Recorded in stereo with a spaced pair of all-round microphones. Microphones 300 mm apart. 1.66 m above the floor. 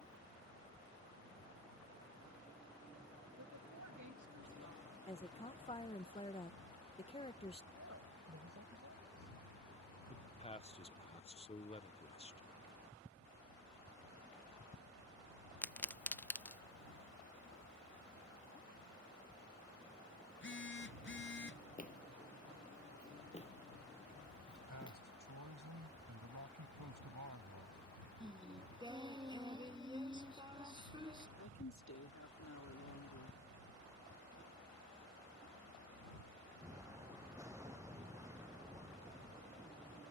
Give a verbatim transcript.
As it caught fire and flared up, the characters... The past is past, so let it rest. Past Troyzen and the rocky coast of Argyle. I can stay half an hour longer.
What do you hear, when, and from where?
3.4 s a woman speaking: 75° right (ahead or behind)
5.1 s a woman speaking: 20° left (ahead or behind)
7.7 s a woman speaking: 50° right (ahead or behind)
10.1 s a man speaking: 20° left (ahead or behind)
15.6 s a pop: 5° left (ahead or behind)
20.3 s a phone buzzing: 40° left (ahead or behind)
21.8 s footsteps: 25° left (ahead or behind); by 25.0 s 15° left (ahead or behind)
24.5 s a man speaking: 85° right
28.2 s singing: 15° right (ahead or behind)
31.4 s a woman speaking: 65° left (ahead or behind)
36.6 s an explosion: 10° right (ahead or behind)